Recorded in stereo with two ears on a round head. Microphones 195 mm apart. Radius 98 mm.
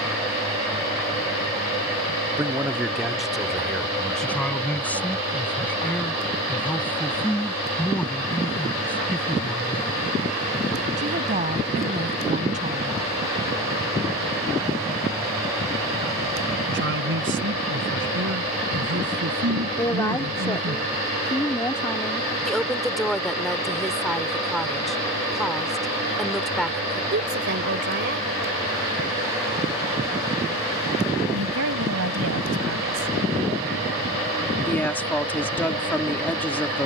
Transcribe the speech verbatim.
Bring one of your gadgets over here. The child needs sleep and fresh air and healthful food more than anything else if you want it. Dear God and loved child. The child needs sleep and fresh air and healthful food. We arrived shortly. Few more timing. He opened the door that led to his side of the cottage, paused, and looked back at the boots of him, O'Drea. The asphalt is dug from the edges of the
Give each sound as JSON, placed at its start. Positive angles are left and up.
{"t": 2.4, "sound": "a man speaking", "side_deg": -10}
{"t": 4.2, "sound": "a man speaking", "side_deg": 5}
{"t": 11.0, "sound": "a woman speaking", "side_deg": -35}
{"t": 16.7, "sound": "a man speaking", "side_deg": -55}
{"t": 19.8, "sound": "a woman speaking", "side_deg": 15}
{"t": 22.4, "sound": "a woman speaking", "side_deg": 0}
{"t": 27.1, "sound": "a woman speaking", "side_deg": -50}
{"t": 31.3, "sound": "a woman speaking", "side_deg": -75}
{"t": 34.6, "sound": "a woman speaking", "side_deg": 10}